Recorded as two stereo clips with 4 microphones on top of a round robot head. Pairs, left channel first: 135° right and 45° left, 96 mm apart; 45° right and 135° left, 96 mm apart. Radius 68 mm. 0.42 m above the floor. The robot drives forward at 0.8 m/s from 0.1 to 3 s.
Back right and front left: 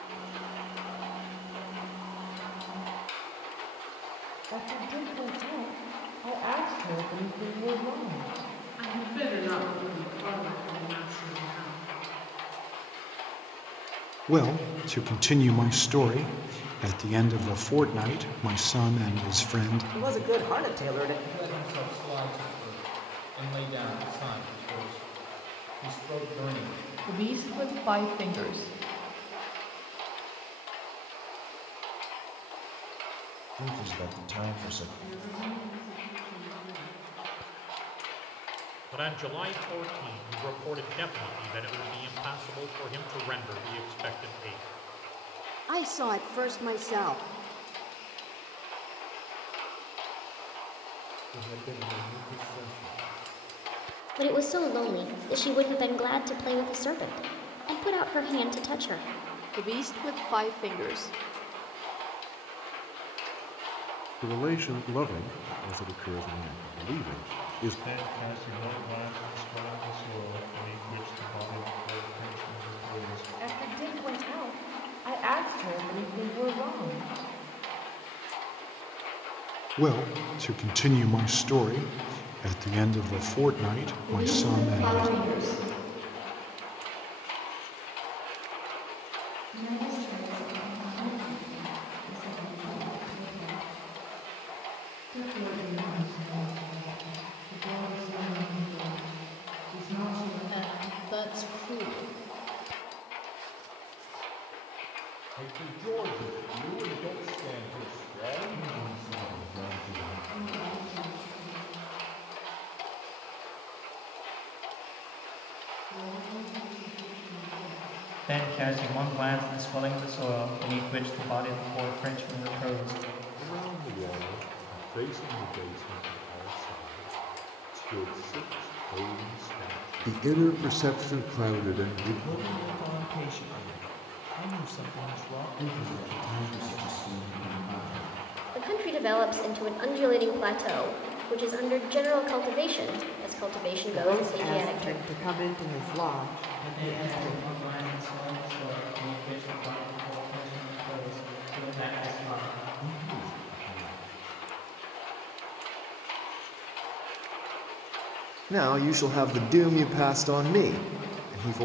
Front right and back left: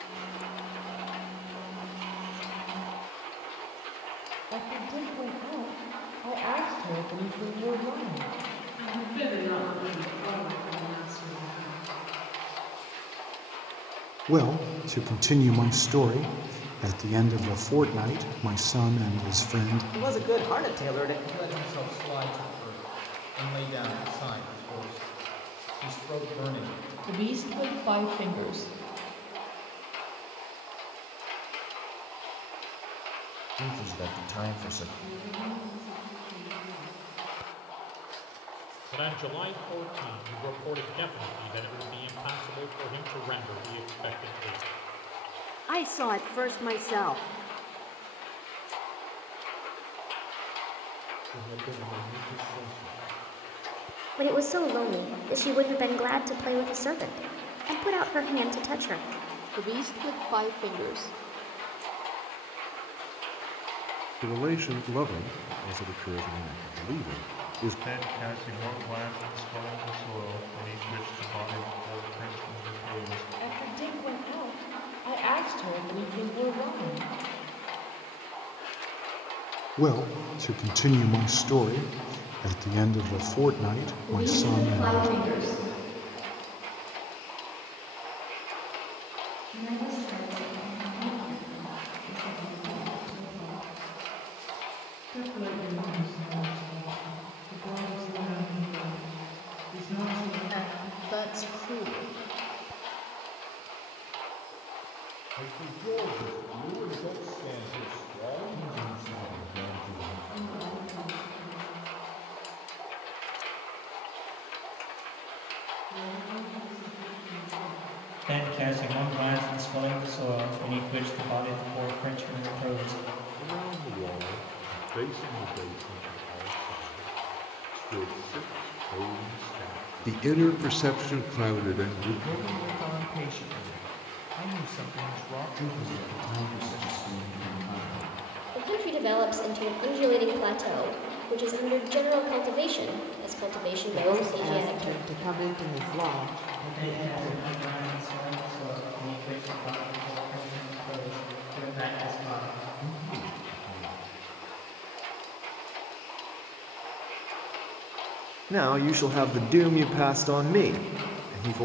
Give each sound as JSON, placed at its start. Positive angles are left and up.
{"t": 4.5, "sound": "a woman speaking", "azimuth_deg": 90, "distance_m": 1.9}
{"t": 8.8, "sound": "a woman speaking", "azimuth_deg": -40, "distance_m": 7.5}
{"t": 14.3, "sound": "a man speaking", "azimuth_deg": 130, "distance_m": 1.0}
{"t": 19.9, "sound": "a man speaking", "azimuth_deg": 0, "distance_m": 1.8}
{"t": 21.2, "sound": "a man speaking", "azimuth_deg": 0, "distance_m": 3.0}
{"t": 27.1, "sound": "a woman speaking", "azimuth_deg": 120, "distance_m": 2.0}
{"t": 33.6, "sound": "a man speaking", "azimuth_deg": 20, "distance_m": 1.9}
{"t": 35.0, "sound": "a woman speaking", "azimuth_deg": 145, "distance_m": 5.5}
{"t": 38.9, "sound": "a man speaking", "azimuth_deg": -40, "distance_m": 1.8}
{"t": 45.7, "sound": "a woman speaking", "azimuth_deg": 15, "distance_m": 1.0}
{"t": 51.3, "sound": "a man speaking", "azimuth_deg": 160, "distance_m": 1.8}
{"t": 54.2, "sound": "a woman speaking", "azimuth_deg": -165, "distance_m": 1.4}
{"t": 59.6, "sound": "a woman speaking", "azimuth_deg": 130, "distance_m": 1.0}
{"t": 64.2, "sound": "a man speaking", "azimuth_deg": 180, "distance_m": 0.8}
{"t": 67.8, "sound": "a man speaking", "azimuth_deg": -125, "distance_m": 2.5}
{"t": 73.4, "sound": "a woman speaking", "azimuth_deg": -25, "distance_m": 2.0}
{"t": 79.8, "sound": "a man speaking", "azimuth_deg": -50, "distance_m": 1.1}
{"t": 84.1, "sound": "a woman speaking", "azimuth_deg": 35, "distance_m": 9.0}
{"t": 89.5, "sound": "a woman speaking", "azimuth_deg": 50, "distance_m": 10.0}
{"t": 95.1, "sound": "a woman speaking", "azimuth_deg": 45, "distance_m": 8.0}
{"t": 100.5, "sound": "a woman speaking", "azimuth_deg": -100, "distance_m": 2.5}
{"t": 105.4, "sound": "a man speaking", "azimuth_deg": -50, "distance_m": 2.5}
{"t": 108.5, "sound": "a man speaking", "azimuth_deg": -50, "distance_m": 9.0}
{"t": 110.3, "sound": "a woman speaking", "azimuth_deg": -10, "distance_m": 8.5}
{"t": 115.9, "sound": "a woman speaking", "azimuth_deg": 5, "distance_m": 8.0}
{"t": 118.3, "sound": "a man speaking", "azimuth_deg": 145, "distance_m": 3.5}
{"t": 123.4, "sound": "a man speaking", "azimuth_deg": -110, "distance_m": 1.6}
{"t": 130.1, "sound": "a man speaking", "azimuth_deg": 40, "distance_m": 1.3}
{"t": 132.2, "sound": "a man speaking", "azimuth_deg": -120, "distance_m": 2.0}
{"t": 135.6, "sound": "a man speaking", "azimuth_deg": -75, "distance_m": 4.0}
{"t": 138.6, "sound": "a woman speaking", "azimuth_deg": 120, "distance_m": 2.0}
{"t": 143.9, "sound": "a woman speaking", "azimuth_deg": 160, "distance_m": 1.5}
{"t": 146.8, "sound": "a man speaking", "azimuth_deg": 25, "distance_m": 9.0}
{"t": 152.8, "sound": "a man speaking", "azimuth_deg": -75, "distance_m": 2.5}
{"t": 158.5, "sound": "a man speaking", "azimuth_deg": 80, "distance_m": 1.1}